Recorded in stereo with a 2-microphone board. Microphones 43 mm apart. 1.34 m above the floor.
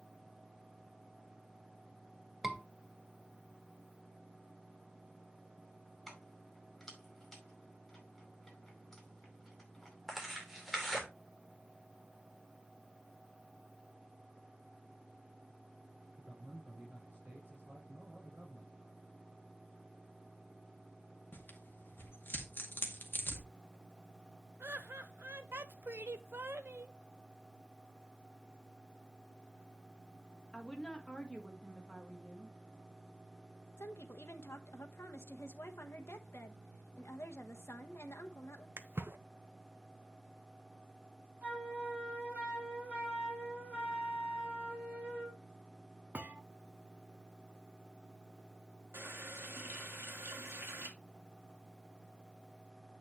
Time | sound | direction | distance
2.4 | a scream | 10° right (ahead or behind) | 1.6 m
6.1 | keys jangling | 10° left (ahead or behind) | 5 m
10.1 | tearing paper | 5° right (ahead or behind) | 3.5 m
16.2 | a man speaking | 65° right (ahead or behind) | 4.5 m
21.3 | tearing paper | 50° left (ahead or behind) | 1.8 m
24.6 | laughter | 60° right (ahead or behind) | 0.5 m
30.5 | a woman speaking | 20° left (ahead or behind) | 1.8 m
33.8 | a woman speaking | 75° left (ahead or behind) | 1.0 m
38.8 | a splash | 65° right (ahead or behind) | 0.8 m
41.4 | a flute | 40° right (ahead or behind) | 6.5 m
46.1 | a thud | 35° right (ahead or behind) | 1.0 m
48.9 | a running tap | 80° right | 2.5 m